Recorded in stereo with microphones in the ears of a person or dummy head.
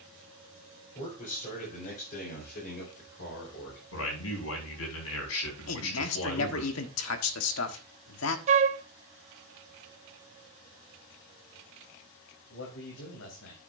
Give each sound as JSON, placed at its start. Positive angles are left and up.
{"t": 0.9, "sound": "a man speaking", "side_deg": 40, "distance_m": 4.0}
{"t": 3.9, "sound": "a man speaking", "side_deg": 85, "distance_m": 5.0}
{"t": 5.7, "sound": "a man speaking", "side_deg": 75, "distance_m": 1.3}
{"t": 8.5, "sound": "a flute", "side_deg": -40, "distance_m": 0.6}
{"t": 12.5, "sound": "a man speaking", "side_deg": 75, "distance_m": 3.0}